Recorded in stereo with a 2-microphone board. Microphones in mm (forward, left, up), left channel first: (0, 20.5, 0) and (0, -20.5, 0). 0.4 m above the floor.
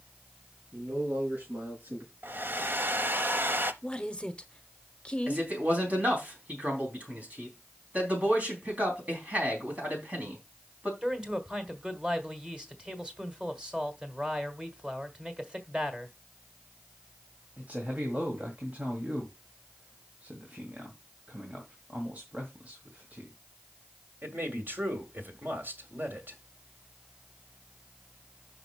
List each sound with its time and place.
0.7 s a man speaking: 50° right (ahead or behind), 4.5 m; by 2.1 s 65° right (ahead or behind), 4.5 m
2.2 s a hair dryer: 55° right (ahead or behind), 0.7 m
3.8 s a woman speaking: 25° left (ahead or behind), 0.8 m
5.3 s a man speaking: 40° right (ahead or behind), 4 m
11.0 s a man speaking: 20° right (ahead or behind), 1.5 m
17.6 s a man speaking: 40° right (ahead or behind), 1.9 m
24.2 s a man speaking: 55° right (ahead or behind), 2 m